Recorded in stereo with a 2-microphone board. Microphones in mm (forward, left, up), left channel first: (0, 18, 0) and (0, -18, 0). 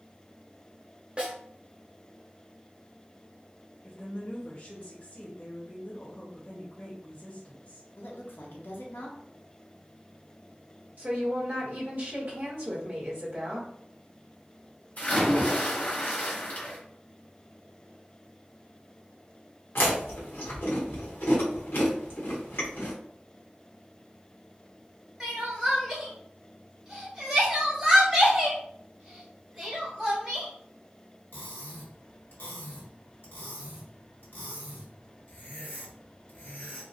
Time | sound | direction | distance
1.2 | a snare drum | 30° right (ahead or behind) | 1.3 m
3.8 | a woman speaking | 35° left (ahead or behind) | 1.1 m
8.0 | a woman speaking | 70° left (ahead or behind) | 0.9 m
11.0 | a woman speaking | 45° right (ahead or behind) | 1.6 m
15.0 | a splash | 50° left (ahead or behind) | 1.8 m
19.8 | chewing | 85° left | 1.3 m
25.2 | crying | 10° right (ahead or behind) | 1.3 m
31.3 | cutlery clinking | 65° left (ahead or behind) | 1.6 m